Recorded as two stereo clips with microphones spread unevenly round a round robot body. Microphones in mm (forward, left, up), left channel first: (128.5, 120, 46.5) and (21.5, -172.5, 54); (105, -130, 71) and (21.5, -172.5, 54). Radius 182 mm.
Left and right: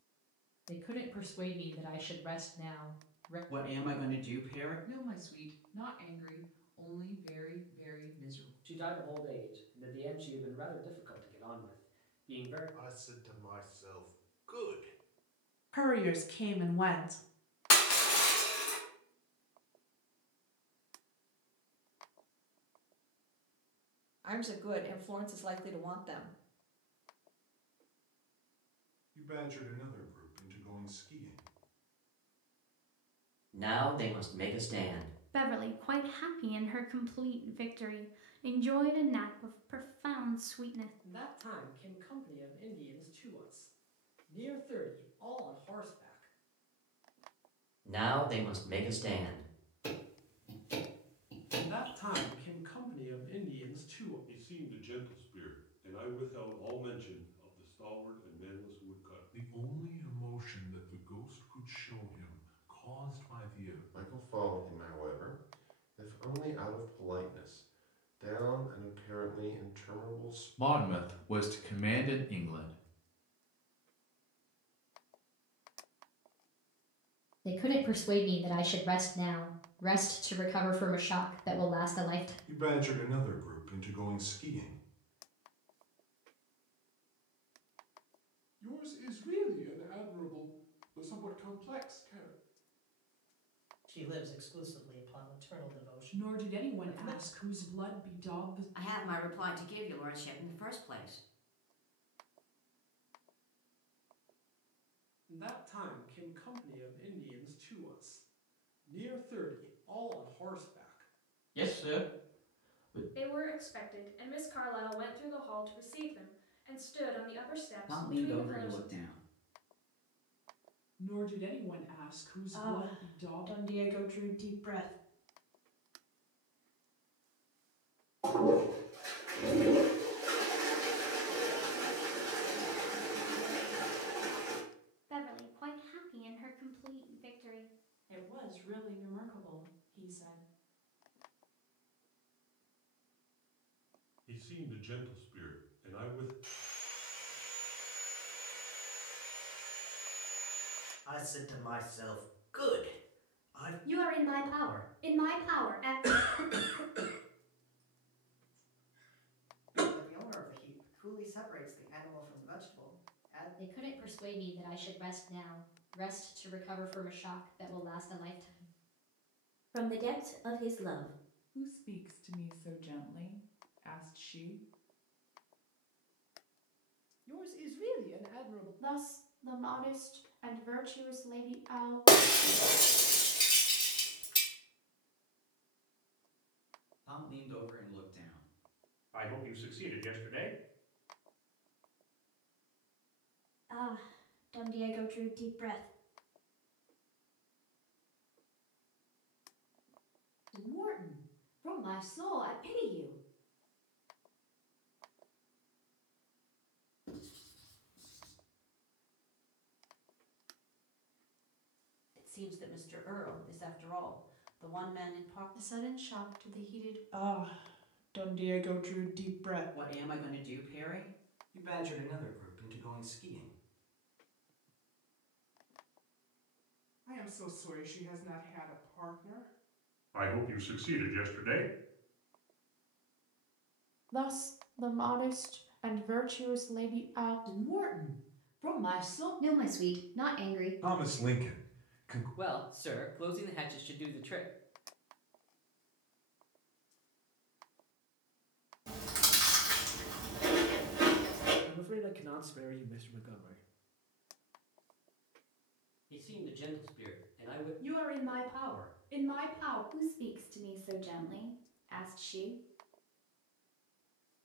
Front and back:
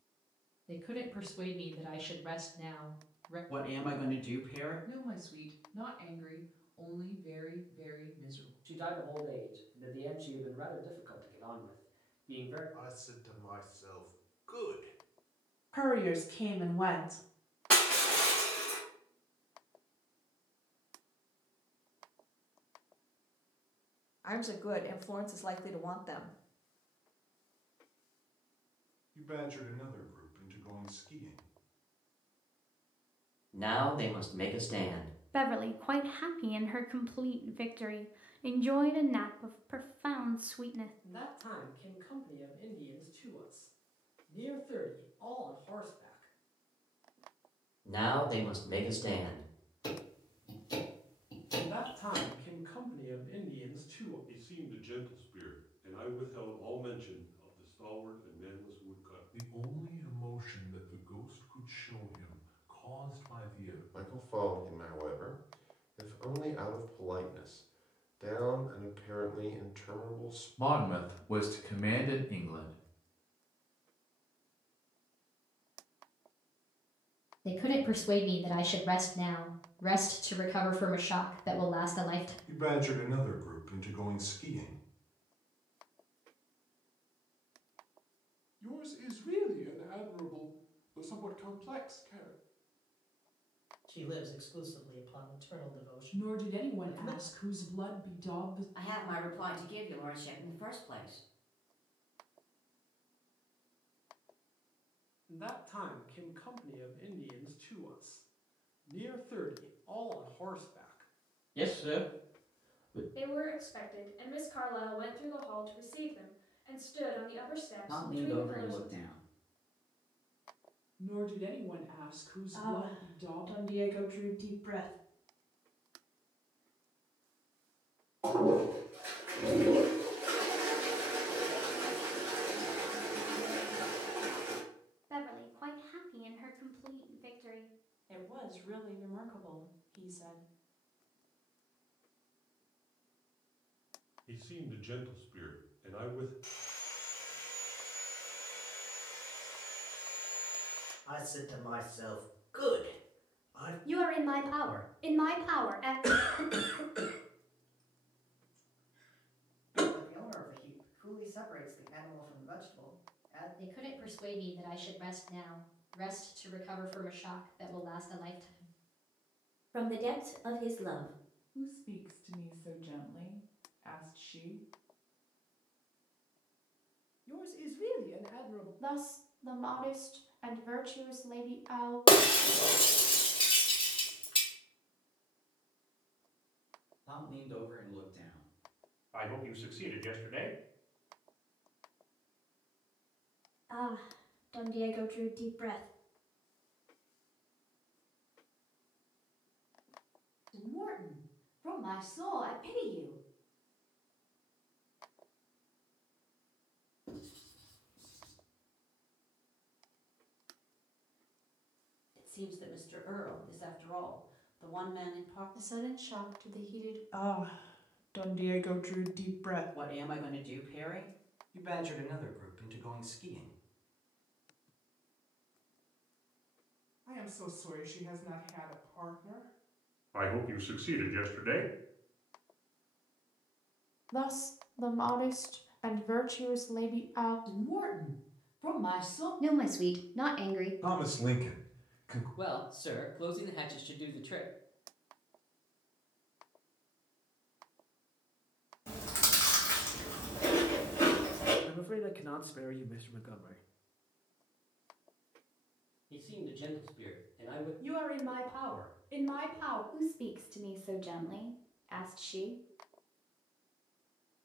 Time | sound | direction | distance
0.7 | a woman speaking | 135° left | 0.5 m
3.5 | a woman speaking | 55° right | 1.6 m
4.8 | a woman speaking | 130° left | 1.4 m
8.7 | a man speaking | straight behind | 1.1 m
12.7 | a man speaking | 35° right | 1.4 m
15.7 | a woman speaking | 70° left | 0.6 m
17.7 | crushing | 110° left | 0.5 m
24.2 | a woman speaking | 40° right | 0.7 m
29.1 | a man speaking | 105° right | 1.1 m
33.5 | a man speaking | 55° right | 1.1 m
35.3 | a woman speaking | 105° right | 0.6 m
41.0 | a man speaking | 40° right | 1.8 m
47.9 | a man speaking | 20° right | 1.4 m
49.8 | ticking | 5° right | 1.2 m
51.6 | a man speaking | 80° left | 0.8 m
54.3 | a man speaking | 130° left | 0.9 m
59.3 | a man speaking | 90° left | 1.2 m
63.9 | a man speaking | 65° right | 1.5 m
70.6 | a man speaking | 70° left | 0.5 m
77.5 | a woman speaking | 15° left | 0.5 m
82.5 | a man speaking | 35° right | 1.7 m
88.6 | a man speaking | 70° right | 1.8 m
93.9 | a man speaking | 30° right | 1.6 m
96.1 | a woman speaking | 25° right | 1.8 m
98.8 | a woman speaking | 65° left | 0.8 m
105.3 | a man speaking | 55° right | 1.2 m
111.5 | a man speaking | 105° left | 1.3 m
113.2 | a woman speaking | 60° left | 1.1 m
117.9 | a man speaking | 90° left | 0.5 m
121.0 | a woman speaking | 115° left | 0.8 m
122.5 | a woman speaking | 80° left | 1.3 m
128.2 | a toilet flushing | 175° left | 0.6 m
135.1 | a woman speaking | 175° right | 0.6 m
138.1 | a woman speaking | 75° right | 1.7 m
144.3 | a man speaking | 90° right | 1.2 m
146.4 | sawing | 35° right | 1.5 m
151.1 | a man speaking | 70° left | 1.1 m
153.8 | a woman speaking | 90° right | 1.0 m
156.0 | a cough | 70° right | 1.5 m
159.9 | a man speaking | 90° left | 1.6 m
163.6 | a woman speaking | 125° left | 1.1 m
169.7 | a woman speaking | 175° left | 0.7 m
171.6 | a woman speaking | 100° left | 0.5 m
177.3 | a man speaking | 30° right | 0.7 m
178.8 | a woman speaking | 85° right | 1.6 m
182.1 | breaking glass | 5° right | 1.0 m
187.1 | a man speaking | 85° left | 1.3 m
189.1 | a man speaking | 80° right | 1.5 m
193.7 | a woman speaking | 45° right | 1.7 m
200.5 | a woman speaking | 125° left | 0.9 m
207.1 | writing | 85° left | 1.0 m
212.2 | a woman speaking | 5° right | 1.4 m
215.6 | a woman speaking | 140° right | 0.8 m
217.1 | a woman speaking | 40° right | 0.7 m
219.7 | a woman speaking | 100° left | 1.0 m
221.5 | a man speaking | 75° right | 1.7 m
227.1 | a woman speaking | 150° right | 1.1 m
230.1 | a man speaking | 90° right | 1.5 m
234.1 | a woman speaking | 35° right | 0.8 m
237.5 | a woman speaking | 5° left | 1.3 m
239.4 | a woman speaking | 80° right | 0.7 m
240.8 | a man speaking | 10° right | 1.0 m
242.4 | a man speaking | 10° right | 0.9 m
248.9 | chewing | 35° right | 1.3 m
251.7 | a man speaking | 55° right | 0.6 m
256.1 | a man speaking | 55° left | 1.2 m
257.8 | a woman speaking | 150° right | 1.1 m
259.9 | a woman speaking | 90° right | 1.3 m